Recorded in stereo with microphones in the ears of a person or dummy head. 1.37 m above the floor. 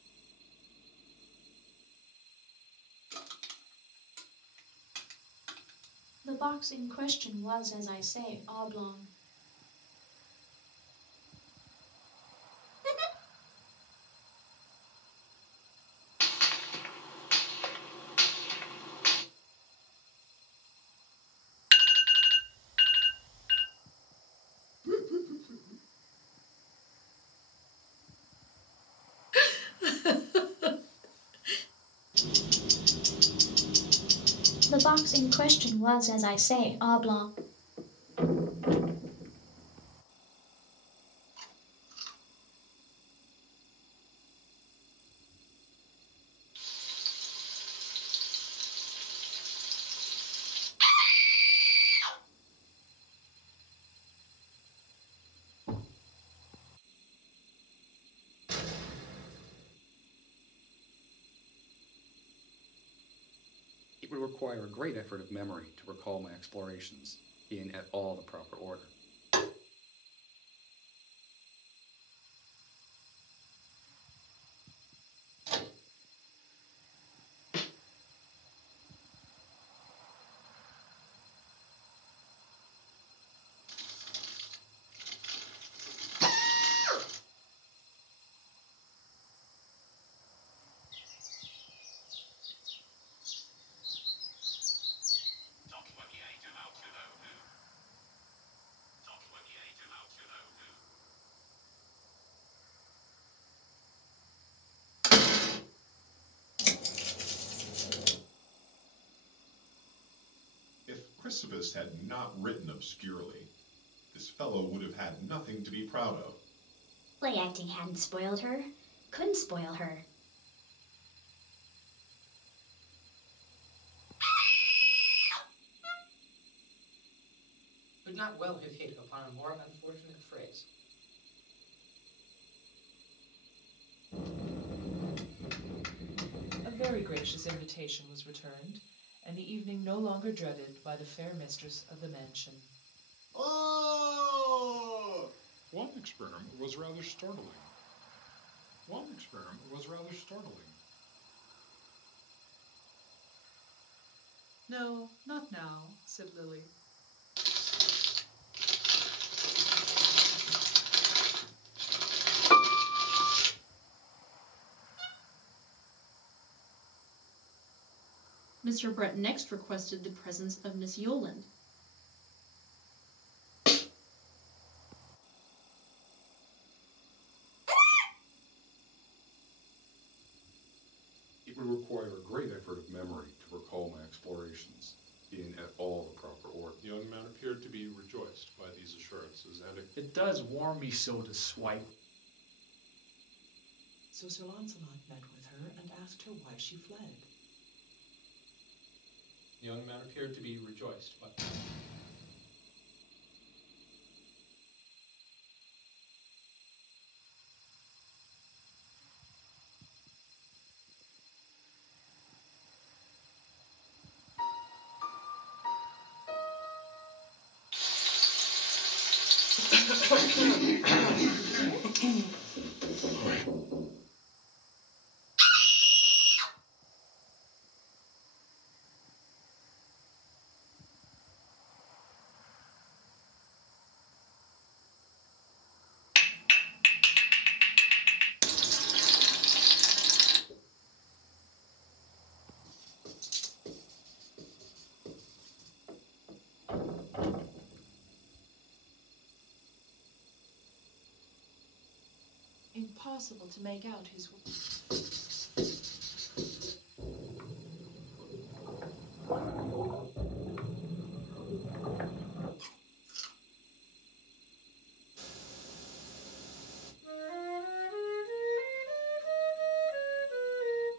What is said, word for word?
The box in question was, as I say, oblong. The box in question was, as I say, oblong. It would require a great effort of memory to recall my explorations in at all the proper order. If Chrysippus had not written obscurely, this fellow would have had nothing to be proud of. Play acting hadn't spoiled her. Couldn't spoil her. Could not well have hit upon a more unfortunate phrase. A very gracious invitation was returned, and the evening no longer dreaded by the fair mistress of the mansion. Oh! One experiment was rather startling. One experiment was rather startling. No, not now, said Lily. Mister Brett next requested the presence of Miss Yoland. It would require a great effort of memory to recall my explorations in at all the proper order. The young man appeared to be rejoiced by these assurances, and it, it does warm me so to swipe. So Sir Launcelot met with her and asked her why she fled. The young man appeared to be rejoiced by... Impossible to make out his...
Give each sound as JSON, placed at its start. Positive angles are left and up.
{"t": 3.1, "sound": "crushing", "side_deg": -65, "distance_m": 1.5}
{"t": 6.2, "sound": "a woman speaking", "side_deg": -85, "distance_m": 2.0}
{"t": 12.8, "sound": "a giggle", "side_deg": -70, "distance_m": 1.4}
{"t": 16.2, "sound": "a gunshot", "side_deg": 10, "distance_m": 0.6}
{"t": 21.7, "sound": "an alarm", "side_deg": -65, "distance_m": 2.5}
{"t": 24.8, "sound": "laughter", "side_deg": -85, "distance_m": 1.7}
{"t": 29.3, "sound": "a giggle", "side_deg": 40, "distance_m": 0.5}
{"t": 32.1, "sound": "ticking", "side_deg": -55, "distance_m": 1.3}
{"t": 34.7, "sound": "a woman speaking", "side_deg": 40, "distance_m": 0.7}
{"t": 37.4, "sound": "a thud", "side_deg": -40, "distance_m": 0.9}
{"t": 41.4, "sound": "chewing", "side_deg": -60, "distance_m": 2.0}
{"t": 46.5, "sound": "frying", "side_deg": -60, "distance_m": 1.4}
{"t": 50.8, "sound": "a scream", "side_deg": -65, "distance_m": 1.2}
{"t": 55.7, "sound": "a thud", "side_deg": -60, "distance_m": 1.3}
{"t": 58.5, "sound": "an explosion", "side_deg": -65, "distance_m": 2.0}
{"t": 64.0, "sound": "a man speaking", "side_deg": 0, "distance_m": 0.5}
{"t": 69.3, "sound": "tapping", "side_deg": -35, "distance_m": 1.1}
{"t": 75.5, "sound": "a microwave", "side_deg": -35, "distance_m": 0.5}
{"t": 77.5, "sound": "a snare drum", "side_deg": 45, "distance_m": 0.5}
{"t": 83.7, "sound": "crumpling", "side_deg": -55, "distance_m": 2.0}
{"t": 86.2, "sound": "a drill", "side_deg": -55, "distance_m": 1.6}
{"t": 90.9, "sound": "a bird", "side_deg": 60, "distance_m": 0.8}
{"t": 95.7, "sound": "whispering", "side_deg": 0, "distance_m": 0.8}
{"t": 99.0, "sound": "whispering", "side_deg": -70, "distance_m": 2.0}
{"t": 105.0, "sound": "a door slam", "side_deg": -60, "distance_m": 0.9}
{"t": 106.6, "sound": "a bird", "side_deg": 30, "distance_m": 0.7}
{"t": 110.9, "sound": "a man speaking", "side_deg": -65, "distance_m": 1.5}
{"t": 117.2, "sound": "a woman speaking", "side_deg": -65, "distance_m": 1.6}
{"t": 124.2, "sound": "a scream", "side_deg": 10, "distance_m": 0.9}
{"t": 125.8, "sound": "a violin", "side_deg": 10, "distance_m": 0.5}
{"t": 128.1, "sound": "a man speaking", "side_deg": -65, "distance_m": 2.0}
{"t": 134.1, "sound": "a bell", "side_deg": 30, "distance_m": 0.9}
{"t": 136.6, "sound": "a woman speaking", "side_deg": -40, "distance_m": 1.0}
{"t": 143.3, "sound": "a shout", "side_deg": -80, "distance_m": 1.5}
{"t": 145.7, "sound": "a man speaking", "side_deg": -60, "distance_m": 0.6}
{"t": 148.9, "sound": "a man speaking", "side_deg": -60, "distance_m": 1.4}
{"t": 154.7, "sound": "a woman speaking", "side_deg": -70, "distance_m": 0.9}
{"t": 157.4, "sound": "crumpling", "side_deg": -30, "distance_m": 0.7}
{"t": 162.5, "sound": "a piano", "side_deg": 20, "distance_m": 0.7}
{"t": 165.0, "sound": "a violin", "side_deg": -30, "distance_m": 1.0}
{"t": 168.6, "sound": "a woman speaking", "side_deg": -70, "distance_m": 1.7}
{"t": 173.7, "sound": "a snare drum", "side_deg": 55, "distance_m": 0.7}
{"t": 177.7, "sound": "a baby crying", "side_deg": -55, "distance_m": 1.9}
{"t": 181.5, "sound": "a man speaking", "side_deg": -85, "distance_m": 1.6}
{"t": 186.8, "sound": "a man speaking", "side_deg": -60, "distance_m": 1.0}
{"t": 190.0, "sound": "a man speaking", "side_deg": -75, "distance_m": 1.1}
{"t": 194.1, "sound": "a woman speaking", "side_deg": -75, "distance_m": 1.3}
{"t": 199.6, "sound": "a man speaking", "side_deg": -70, "distance_m": 1.9}
{"t": 201.4, "sound": "an explosion", "side_deg": 50, "distance_m": 0.9}
{"t": 214.4, "sound": "a piano", "side_deg": 25, "distance_m": 0.8}
{"t": 217.7, "sound": "frying", "side_deg": -30, "distance_m": 0.8}
{"t": 219.6, "sound": "throat clearing", "side_deg": 35, "distance_m": 0.6}
{"t": 222.6, "sound": "knocking", "side_deg": -80, "distance_m": 1.2}
{"t": 225.4, "sound": "a scream", "side_deg": -75, "distance_m": 1.9}
{"t": 236.2, "sound": "a clap", "side_deg": 35, "distance_m": 0.6}
{"t": 238.4, "sound": "frying", "side_deg": -55, "distance_m": 0.7}
{"t": 240.5, "sound": "a dropped coin", "side_deg": -55, "distance_m": 2.0}
{"t": 242.6, "sound": "writing", "side_deg": -70, "distance_m": 2.0}
{"t": 245.9, "sound": "a thud", "side_deg": -20, "distance_m": 1.3}
{"t": 252.7, "sound": "a woman speaking", "side_deg": -80, "distance_m": 1.2}
{"t": 254.4, "sound": "writing", "side_deg": -75, "distance_m": 2.0}
{"t": 257.0, "sound": "a splash", "side_deg": -15, "distance_m": 0.7}
{"t": 260.2, "sound": "a splash", "side_deg": 0, "distance_m": 0.9}
{"t": 262.6, "sound": "chewing", "side_deg": -55, "distance_m": 1.6}
{"t": 265.1, "sound": "a hiss", "side_deg": -80, "distance_m": 1.5}
{"t": 267.0, "sound": "a flute", "side_deg": -75, "distance_m": 1.8}